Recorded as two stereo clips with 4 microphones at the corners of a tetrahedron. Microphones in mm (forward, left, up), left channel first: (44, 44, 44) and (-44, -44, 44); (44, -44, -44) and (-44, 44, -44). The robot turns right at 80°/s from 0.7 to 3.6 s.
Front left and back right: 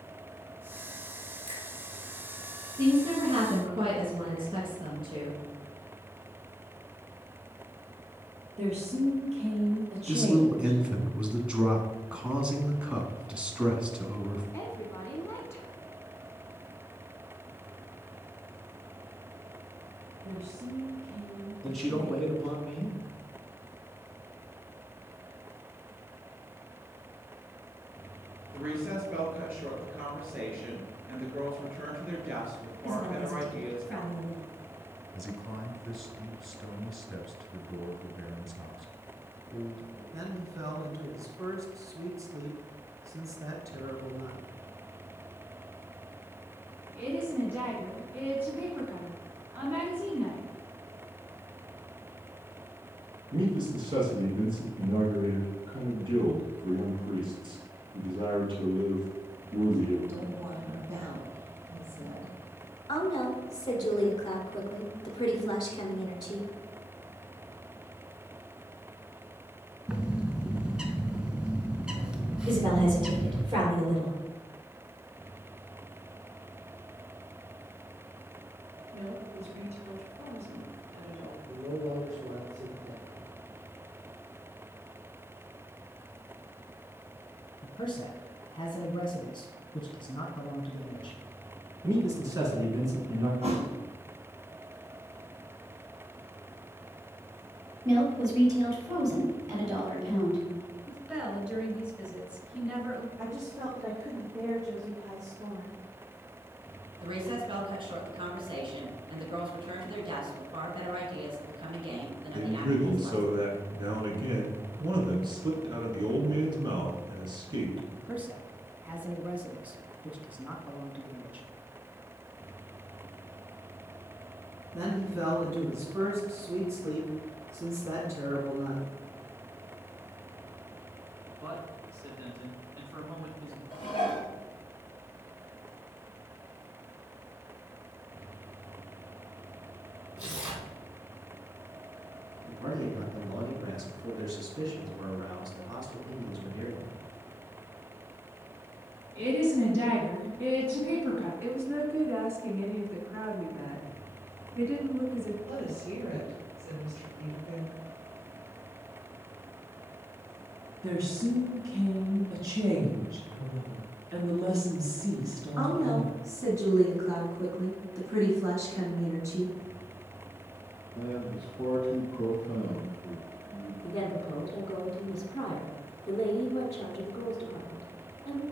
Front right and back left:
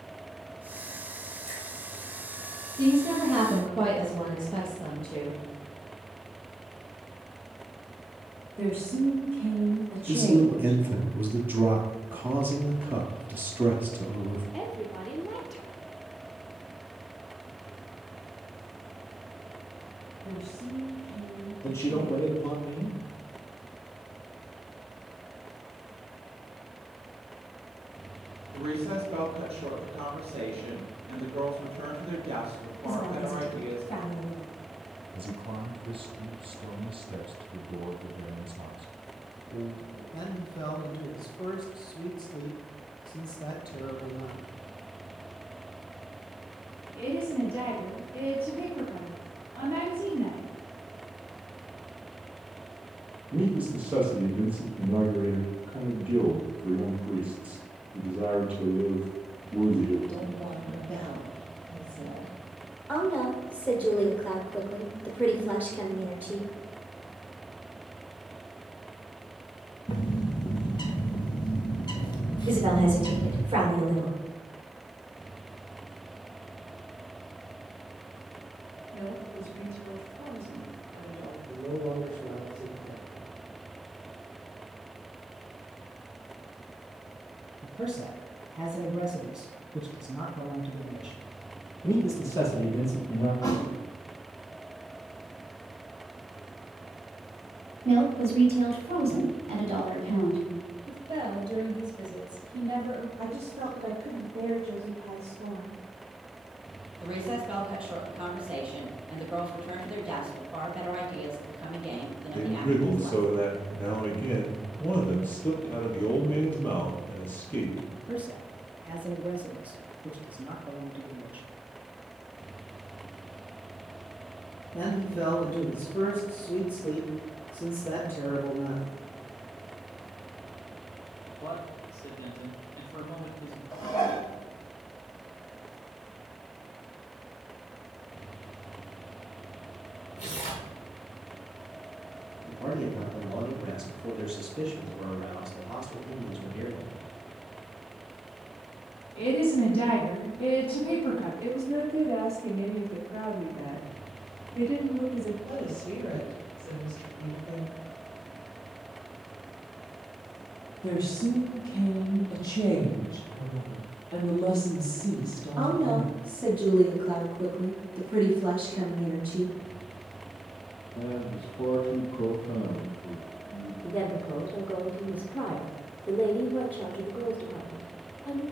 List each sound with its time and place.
1.5 s a finger snap: 55° left, 2.5 m; by 1.6 s 65° left, 2.5 m
2.8 s a woman speaking: 170° left, 2 m; by 5.4 s 125° right, 2 m
8.6 s a woman speaking: 155° right, 3 m
10.1 s a man speaking: 160° left, 1.2 m
14.5 s a woman speaking: 50° left, 1.1 m
20.2 s a woman speaking: 165° right, 3 m
21.6 s a man speaking: 40° right, 1.2 m
28.5 s a woman speaking: 155° left, 3 m
32.8 s a woman speaking: 40° right, 2.5 m
35.1 s a man speaking: 135° left, 1.6 m
40.1 s a man speaking: 80° right, 1.5 m
47.0 s a woman speaking: 175° left, 1.6 m
53.3 s a man speaking: 150° right, 1.9 m
60.1 s a woman speaking: 110° right, 1.5 m
62.9 s a woman speaking: 30° left, 1.3 m
69.9 s a bird: 55° right, 0.8 m
72.5 s a woman speaking: straight behind, 3.5 m
78.9 s a woman speaking: 155° right, 3.5 m
81.5 s a man speaking: 135° right, 2.5 m
87.6 s a man speaking: 45° left, 1.8 m
91.8 s a man speaking: 90° right, 2 m
93.4 s a thud: 105° right, 1.8 m
97.8 s a woman speaking: 165° left, 3.5 m
100.9 s a woman speaking: 145° left, 1.9 m
103.2 s a woman speaking: 155° left, 3 m
107.0 s a woman speaking: 145° right, 2 m
112.3 s a man speaking: 110° right, 1.7 m
117.9 s a man speaking: 175° left, 1.1 m
124.7 s a man speaking: 95° right, 1.5 m
131.4 s a man speaking: 85° right, 1.9 m
133.7 s dishes clattering: 10° left, 1.7 m
140.2 s tearing paper: 55° right, 3 m
142.4 s a man speaking: 145° right, 2.0 m
149.2 s a woman speaking: 70° right, 2 m
151.4 s a woman speaking: 170° left, 1.6 m
155.4 s a woman speaking: 135° right, 3 m
160.8 s a woman speaking: 85° right, 2.5 m
165.6 s a woman speaking: 175° right, 1.8 m
170.9 s a man speaking: 60° right, 1.9 m
173.8 s a woman speaking: 20° left, 1.3 m